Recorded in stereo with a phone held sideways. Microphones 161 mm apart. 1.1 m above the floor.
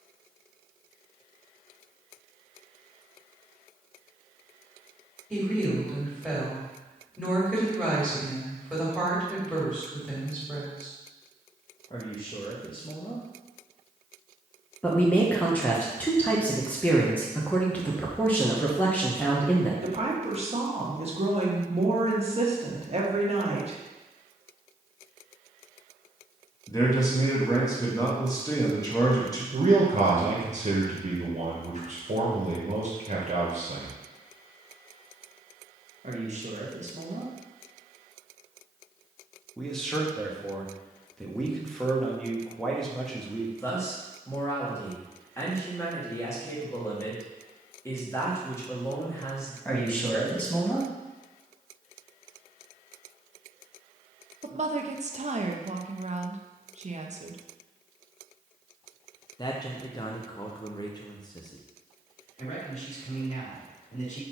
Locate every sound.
5.3 s a woman speaking: 5° left (ahead or behind), 2.5 m
11.9 s a man speaking: 30° left (ahead or behind), 0.9 m
14.8 s a man speaking: 10° left (ahead or behind), 0.9 m
19.8 s a woman speaking: 40° right (ahead or behind), 1.3 m
26.7 s a man speaking: 20° left (ahead or behind), 1.3 m
29.5 s a man speaking: 45° right (ahead or behind), 1.3 m
36.0 s a man speaking: 45° right (ahead or behind), 1.3 m
39.6 s a man speaking: 5° left (ahead or behind), 1.3 m
43.6 s a man speaking: 15° left (ahead or behind), 1.7 m
49.6 s a man speaking: 10° left (ahead or behind), 1.8 m
54.4 s a woman speaking: 45° right (ahead or behind), 0.7 m
59.4 s a man speaking: 25° left (ahead or behind), 0.6 m
62.4 s a man speaking: 45° left (ahead or behind), 2 m